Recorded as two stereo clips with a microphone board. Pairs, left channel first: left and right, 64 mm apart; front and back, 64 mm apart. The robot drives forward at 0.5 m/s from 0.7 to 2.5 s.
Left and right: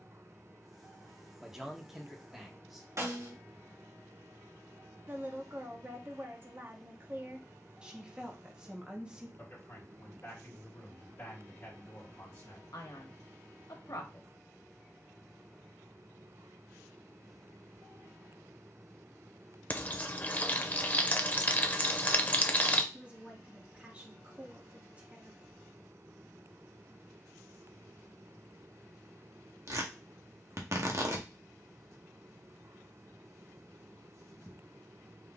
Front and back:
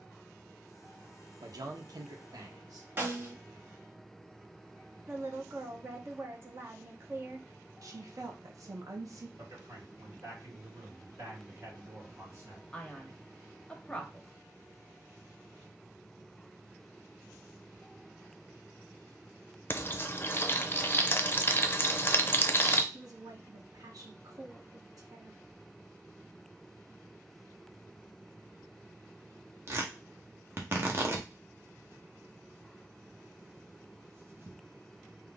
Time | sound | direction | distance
1.4 | a man speaking | 175° right | 0.9 m
3.0 | a snare drum | 125° right | 2 m
5.1 | a woman speaking | 140° right | 1.0 m
7.8 | a woman speaking | 165° right | 1.1 m
9.4 | a man speaking | 150° left | 1.9 m
12.7 | a man speaking | 70° left | 0.9 m
19.7 | frying | 35° left | 0.6 m
22.9 | a woman speaking | 160° right | 1.5 m
29.7 | tearing paper | 130° right | 1.0 m